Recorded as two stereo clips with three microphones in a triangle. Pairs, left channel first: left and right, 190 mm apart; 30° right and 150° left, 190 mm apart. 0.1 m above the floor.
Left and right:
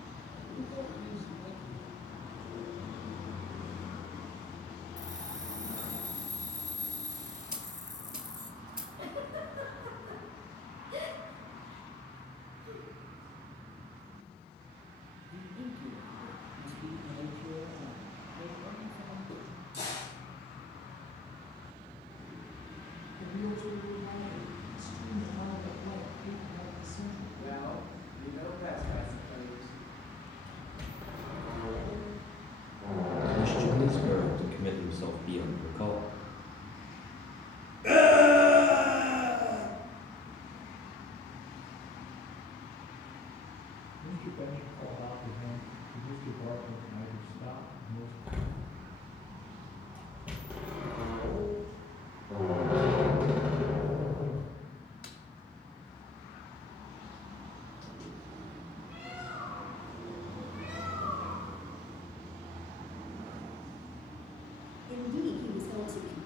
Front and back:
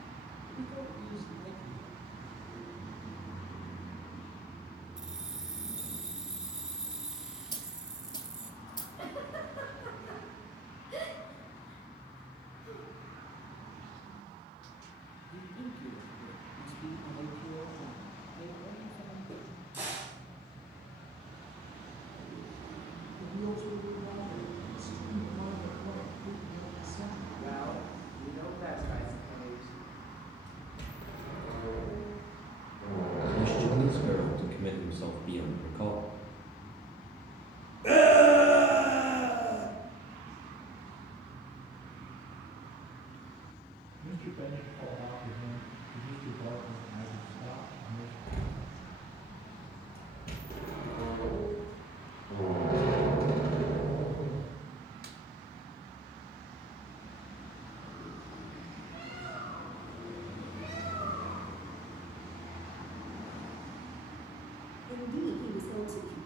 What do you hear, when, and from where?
0.5 s a man speaking: 60° left, 1.9 m
5.0 s keys jangling: 125° right, 0.8 m
7.5 s a dropped coin: 90° right, 0.9 m
9.0 s a giggle: 80° right, 4 m
15.3 s a man speaking: 60° right, 1.3 m
19.3 s a crack: 70° left, 3.5 m
23.2 s a woman speaking: 95° left, 4.5 m
27.4 s a woman speaking: 65° left, 4 m
28.7 s a door slam: 25° right, 2.5 m
33.3 s a man speaking: 45° left, 2.5 m
37.8 s a shout: 75° right, 2.5 m
44.0 s a man speaking: 95° left, 3.5 m
48.2 s a door slam: 10° right, 2.5 m
55.0 s a snare drum: 120° left, 1.0 m
58.9 s a bird: 10° right, 3 m
64.9 s a woman speaking: 80° right, 2 m